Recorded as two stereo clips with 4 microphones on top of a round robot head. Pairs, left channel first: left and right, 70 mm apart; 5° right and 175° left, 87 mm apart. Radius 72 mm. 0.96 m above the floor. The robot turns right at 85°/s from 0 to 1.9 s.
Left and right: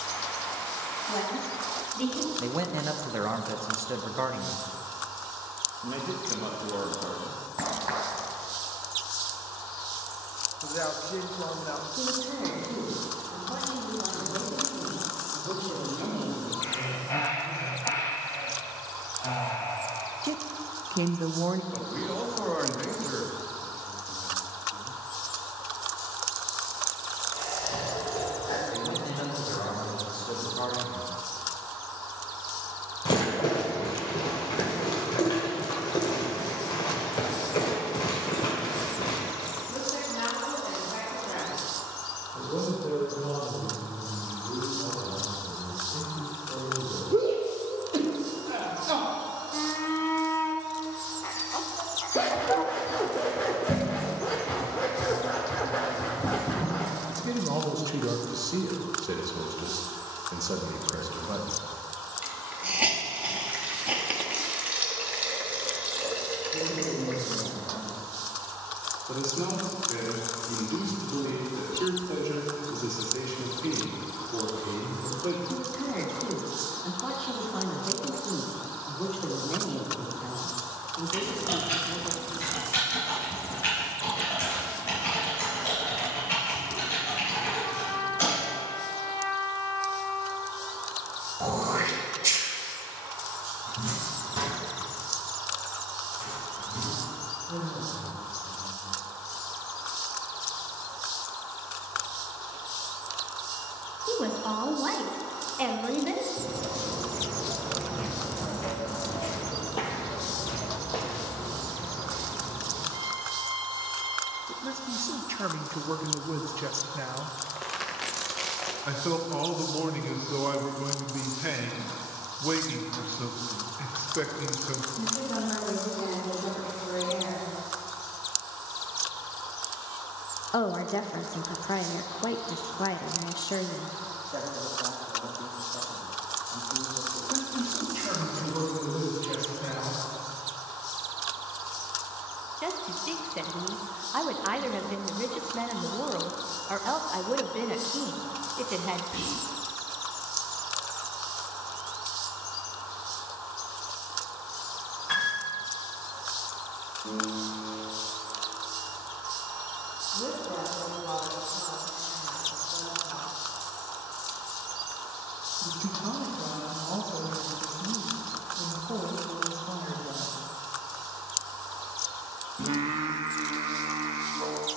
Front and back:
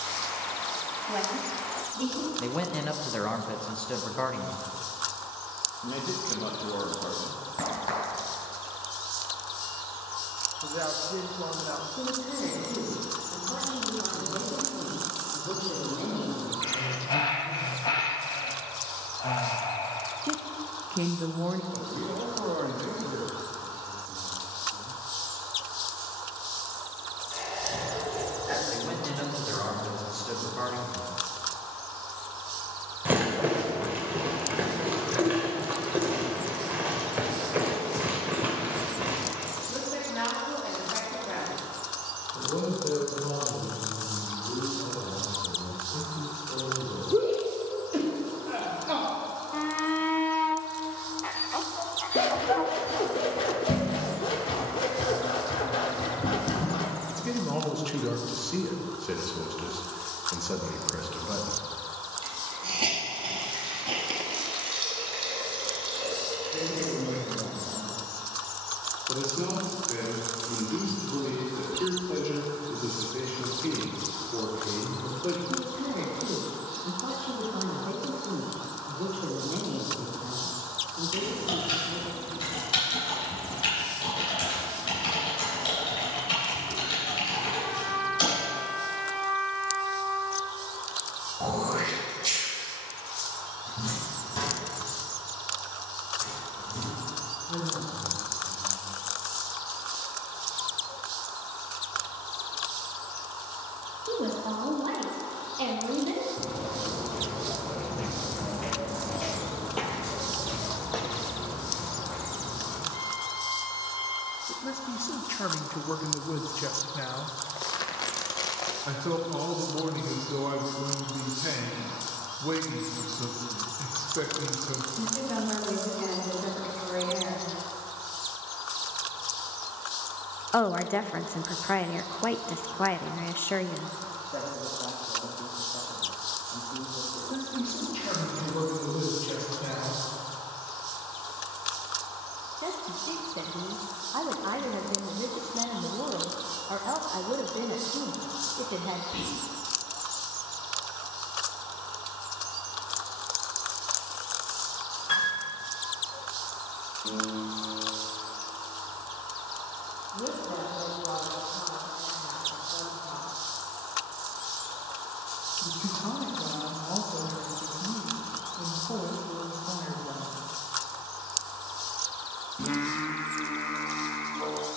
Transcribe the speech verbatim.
What? Speaking? They went in up to their armpits and stood regarding me. And they did come up to our apartment. Without chin on without so much time, too. The party was on the way to sleep, which is many. Chip came the warn. But we also are in danger. They went in up to their armpits and stood regarding me. Almost too dark to see it, said his hostess, and suddenly pressed a button. But it's not better induced belief that pure pleasure is a cessation of pain, or pain or pleasure. He was tired, too, and thought she would find a vacant room, of which there were many in the town, and go to sleep with no peace. He was all white, every bit. It must be so charming to work in the woods just now. I felt all the morning as though I were going to be hanged, waiting for something, expecting something. Mister Dunbar raised his hand in a deprecatory air. Oh, our deference and propriety are quite disquieting, I assure you. It must be so charming to work in the woods just now. Just to think, said he, I would either have been the richest man in the world, or else I would have been a king, if it had been. The Teutonic gods also worship its muse, and the poets were inspired by it.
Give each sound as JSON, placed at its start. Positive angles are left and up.
{"t": 1.1, "sound": "a woman speaking", "azimuth_deg": 95, "distance_m": 1.9}
{"t": 2.4, "sound": "a man speaking", "azimuth_deg": -75, "distance_m": 0.8}
{"t": 5.8, "sound": "a man speaking", "azimuth_deg": -50, "distance_m": 1.0}
{"t": 7.6, "sound": "a crack", "azimuth_deg": -40, "distance_m": 4.0}
{"t": 10.6, "sound": "a man speaking", "azimuth_deg": 135, "distance_m": 0.9}
{"t": 12.0, "sound": "a woman speaking", "azimuth_deg": -60, "distance_m": 2.0}
{"t": 16.6, "sound": "breathing", "azimuth_deg": 35, "distance_m": 0.9}
{"t": 20.2, "sound": "a woman speaking", "azimuth_deg": -120, "distance_m": 0.5}
{"t": 21.7, "sound": "a man speaking", "azimuth_deg": -175, "distance_m": 1.4}
{"t": 27.3, "sound": "laughter", "azimuth_deg": 80, "distance_m": 3.0}
{"t": 28.7, "sound": "a man speaking", "azimuth_deg": 90, "distance_m": 2.5}
{"t": 33.0, "sound": "a rattle", "azimuth_deg": 110, "distance_m": 1.6}
{"t": 39.7, "sound": "a woman speaking", "azimuth_deg": 60, "distance_m": 2.0}
{"t": 42.3, "sound": "a man speaking", "azimuth_deg": 20, "distance_m": 3.0}
{"t": 47.1, "sound": "a shout", "azimuth_deg": -115, "distance_m": 1.8}
{"t": 49.5, "sound": "a shout", "azimuth_deg": 55, "distance_m": 0.9}
{"t": 52.1, "sound": "scissors", "azimuth_deg": 15, "distance_m": 0.9}
{"t": 57.1, "sound": "a man speaking", "azimuth_deg": -100, "distance_m": 1.1}
{"t": 62.2, "sound": "a hiss", "azimuth_deg": -155, "distance_m": 1.5}
{"t": 66.5, "sound": "a man speaking", "azimuth_deg": 70, "distance_m": 3.5}
{"t": 69.1, "sound": "a man speaking", "azimuth_deg": -115, "distance_m": 2.5}
{"t": 75.5, "sound": "a woman speaking", "azimuth_deg": 170, "distance_m": 1.6}
{"t": 81.1, "sound": "typing on a keyboard", "azimuth_deg": 25, "distance_m": 3.5}
{"t": 87.6, "sound": "a trumpet", "azimuth_deg": 80, "distance_m": 2.0}
{"t": 91.4, "sound": "throat clearing", "azimuth_deg": -130, "distance_m": 1.7}
{"t": 93.7, "sound": "a cupboard door", "azimuth_deg": -60, "distance_m": 2.5}
{"t": 97.5, "sound": "a man speaking", "azimuth_deg": -30, "distance_m": 3.5}
{"t": 104.1, "sound": "a woman speaking", "azimuth_deg": -160, "distance_m": 1.4}
{"t": 106.4, "sound": "footsteps", "azimuth_deg": -95, "distance_m": 1.3}
{"t": 112.9, "sound": "a violin", "azimuth_deg": -65, "distance_m": 0.6}
{"t": 114.5, "sound": "a man speaking", "azimuth_deg": -55, "distance_m": 0.6}
{"t": 117.4, "sound": "crumpling", "azimuth_deg": 5, "distance_m": 0.7}
{"t": 118.8, "sound": "a man speaking", "azimuth_deg": -145, "distance_m": 1.1}
{"t": 125.0, "sound": "a woman speaking", "azimuth_deg": 75, "distance_m": 3.0}
{"t": 130.5, "sound": "a woman speaking", "azimuth_deg": 60, "distance_m": 0.5}
{"t": 134.3, "sound": "a man speaking", "azimuth_deg": -50, "distance_m": 1.3}
{"t": 137.1, "sound": "a man speaking", "azimuth_deg": -35, "distance_m": 3.0}
{"t": 142.6, "sound": "a woman speaking", "azimuth_deg": -160, "distance_m": 0.9}
{"t": 149.1, "sound": "whispering", "azimuth_deg": 20, "distance_m": 3.0}
{"t": 155.1, "sound": "a piano", "azimuth_deg": 5, "distance_m": 4.5}
{"t": 157.0, "sound": "a piano", "azimuth_deg": 100, "distance_m": 4.0}
{"t": 160.1, "sound": "a woman speaking", "azimuth_deg": 10, "distance_m": 1.4}
{"t": 165.6, "sound": "a woman speaking", "azimuth_deg": -65, "distance_m": 1.5}
{"t": 172.6, "sound": "singing", "azimuth_deg": -75, "distance_m": 0.5}